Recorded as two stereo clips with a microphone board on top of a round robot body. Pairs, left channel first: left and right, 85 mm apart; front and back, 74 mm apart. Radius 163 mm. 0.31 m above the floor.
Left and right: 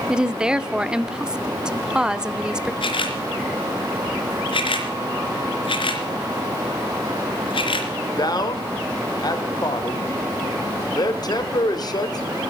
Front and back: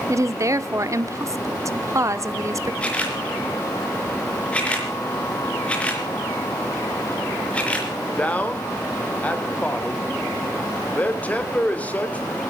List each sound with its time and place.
0.1 s a woman speaking: 165° right, 1.2 m
2.8 s a camera shutter: 75° left, 3 m
8.2 s a man speaking: 65° left, 2.0 m